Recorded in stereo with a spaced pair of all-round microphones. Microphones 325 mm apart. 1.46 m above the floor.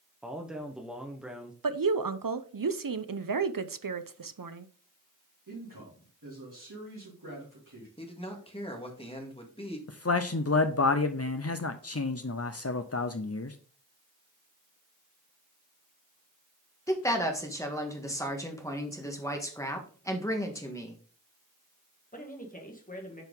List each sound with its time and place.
0.2 s a man speaking: 5° right (ahead or behind), 0.9 m
1.6 s a woman speaking: 85° right, 0.6 m
5.5 s a man speaking: 70° right (ahead or behind), 2.5 m
8.0 s a man speaking: 15° left (ahead or behind), 1.6 m
9.9 s a man speaking: 50° left (ahead or behind), 0.5 m
16.9 s a woman speaking: 10° left (ahead or behind), 1.4 m
22.1 s a man speaking: 25° left (ahead or behind), 1.7 m